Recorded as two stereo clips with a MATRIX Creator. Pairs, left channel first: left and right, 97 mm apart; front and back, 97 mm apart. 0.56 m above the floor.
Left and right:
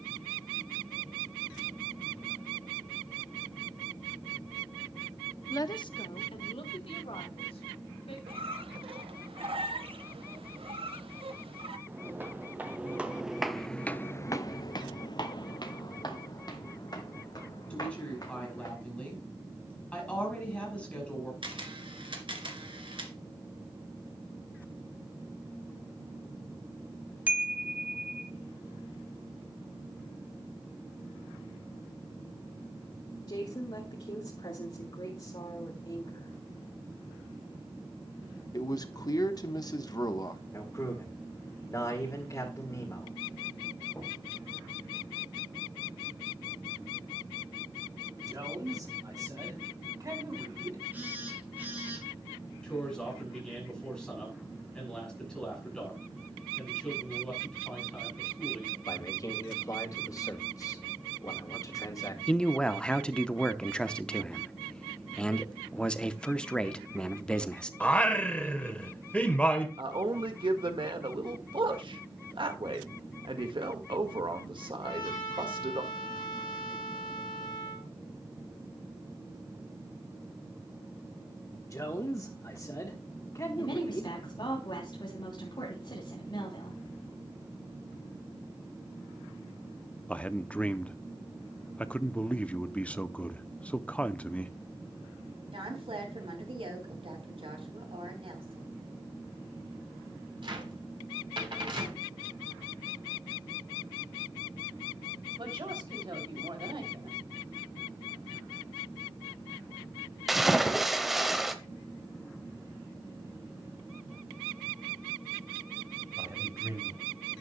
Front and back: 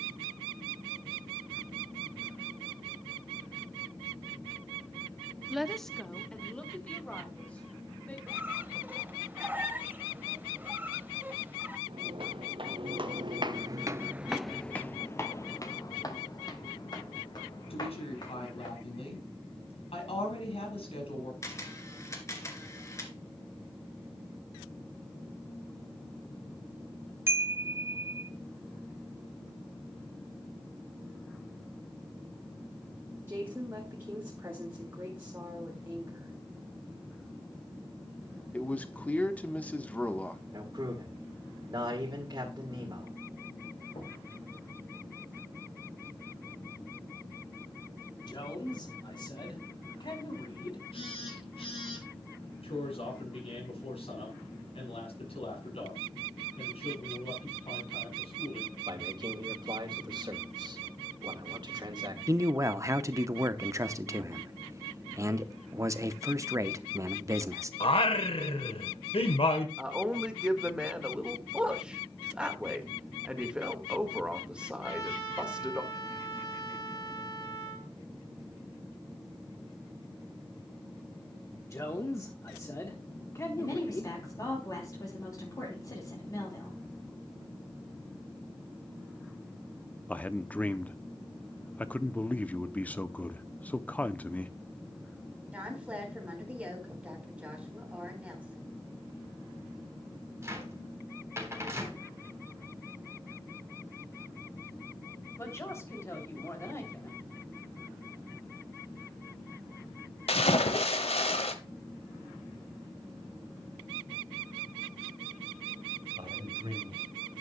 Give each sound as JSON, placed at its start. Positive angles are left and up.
{"t": 5.5, "sound": "a woman speaking", "azimuth_deg": 100, "distance_m": 0.7}
{"t": 8.3, "sound": "a squeak", "azimuth_deg": -110, "distance_m": 0.9}
{"t": 11.9, "sound": "footsteps", "azimuth_deg": -155, "distance_m": 1.6}
{"t": 17.7, "sound": "a woman speaking", "azimuth_deg": 15, "distance_m": 6.5}
{"t": 21.4, "sound": "a camera shutter", "azimuth_deg": -60, "distance_m": 2.0}
{"t": 27.3, "sound": "a chime", "azimuth_deg": -145, "distance_m": 0.9}
{"t": 33.3, "sound": "a woman speaking", "azimuth_deg": 115, "distance_m": 1.9}
{"t": 38.5, "sound": "a man speaking", "azimuth_deg": 70, "distance_m": 1.1}
{"t": 40.5, "sound": "a man speaking", "azimuth_deg": 140, "distance_m": 2.0}
{"t": 43.9, "sound": "knocking", "azimuth_deg": 15, "distance_m": 7.0}
{"t": 48.2, "sound": "a man speaking", "azimuth_deg": -40, "distance_m": 3.5}
{"t": 50.9, "sound": "a phone buzzing", "azimuth_deg": -20, "distance_m": 5.5}
{"t": 52.6, "sound": "a man speaking", "azimuth_deg": 10, "distance_m": 7.0}
{"t": 58.9, "sound": "a man speaking", "azimuth_deg": 140, "distance_m": 2.0}
{"t": 62.3, "sound": "a man speaking", "azimuth_deg": 165, "distance_m": 0.8}
{"t": 67.8, "sound": "singing", "azimuth_deg": 15, "distance_m": 1.3}
{"t": 69.8, "sound": "a man speaking", "azimuth_deg": -100, "distance_m": 1.6}
{"t": 74.8, "sound": "a trumpet", "azimuth_deg": 50, "distance_m": 5.5}
{"t": 81.7, "sound": "a man speaking", "azimuth_deg": 45, "distance_m": 1.2}
{"t": 83.6, "sound": "a woman speaking", "azimuth_deg": 50, "distance_m": 3.0}
{"t": 90.1, "sound": "a man speaking", "azimuth_deg": 35, "distance_m": 0.6}
{"t": 95.5, "sound": "a woman speaking", "azimuth_deg": -105, "distance_m": 4.0}
{"t": 100.4, "sound": "a cupboard door", "azimuth_deg": -120, "distance_m": 3.5}
{"t": 105.4, "sound": "a woman speaking", "azimuth_deg": -60, "distance_m": 2.5}
{"t": 110.3, "sound": "a splash", "azimuth_deg": -5, "distance_m": 1.0}
{"t": 116.2, "sound": "a man speaking", "azimuth_deg": -150, "distance_m": 4.5}